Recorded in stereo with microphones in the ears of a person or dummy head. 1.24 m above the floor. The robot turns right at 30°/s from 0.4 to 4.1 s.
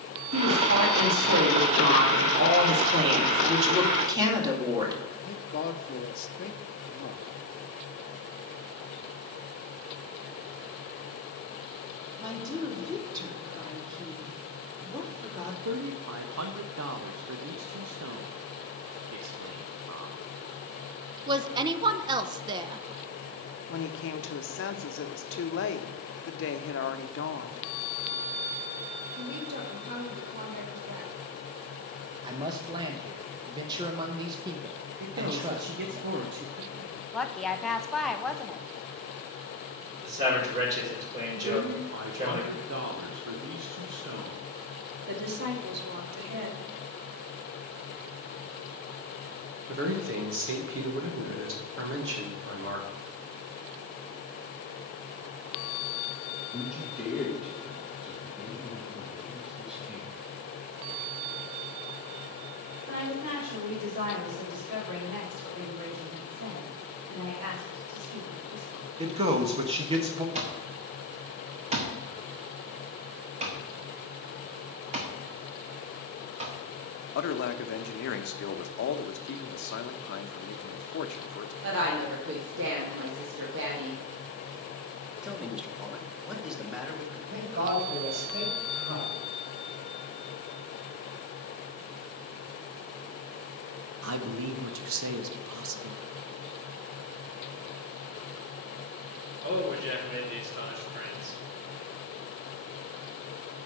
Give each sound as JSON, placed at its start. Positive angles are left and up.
{"t": 0.3, "sound": "a woman speaking", "azimuth_deg": -135, "distance_m": 2.5}
{"t": 5.2, "sound": "a man speaking", "side_deg": 50, "distance_m": 0.7}
{"t": 12.2, "sound": "a woman speaking", "side_deg": -25, "distance_m": 3.0}
{"t": 15.7, "sound": "a man speaking", "side_deg": -85, "distance_m": 0.7}
{"t": 21.3, "sound": "a woman speaking", "side_deg": -25, "distance_m": 0.6}
{"t": 23.7, "sound": "a woman speaking", "side_deg": 60, "distance_m": 0.9}
{"t": 29.2, "sound": "a woman speaking", "side_deg": -50, "distance_m": 1.8}
{"t": 32.2, "sound": "a man speaking", "side_deg": -25, "distance_m": 0.7}
{"t": 35.0, "sound": "a man speaking", "side_deg": -50, "distance_m": 0.7}
{"t": 37.1, "sound": "a woman speaking", "side_deg": 5, "distance_m": 0.7}
{"t": 40.0, "sound": "a man speaking", "side_deg": -60, "distance_m": 4.0}
{"t": 41.5, "sound": "a man speaking", "side_deg": -65, "distance_m": 1.0}
{"t": 45.1, "sound": "a woman speaking", "side_deg": -60, "distance_m": 2.0}
{"t": 49.7, "sound": "a man speaking", "side_deg": -60, "distance_m": 1.5}
{"t": 56.5, "sound": "a man speaking", "side_deg": 0, "distance_m": 1.7}
{"t": 62.9, "sound": "a woman speaking", "side_deg": -40, "distance_m": 3.0}
{"t": 69.0, "sound": "a man speaking", "side_deg": -25, "distance_m": 1.1}
{"t": 70.3, "sound": "an alarm clock", "side_deg": -30, "distance_m": 0.8}
{"t": 77.2, "sound": "a man speaking", "side_deg": 60, "distance_m": 0.8}
{"t": 81.6, "sound": "a woman speaking", "side_deg": -65, "distance_m": 1.6}
{"t": 85.2, "sound": "a man speaking", "side_deg": -5, "distance_m": 1.3}
{"t": 87.3, "sound": "a man speaking", "side_deg": -55, "distance_m": 5.5}
{"t": 94.0, "sound": "a man speaking", "side_deg": -80, "distance_m": 1.2}
{"t": 99.4, "sound": "a man speaking", "side_deg": -60, "distance_m": 3.0}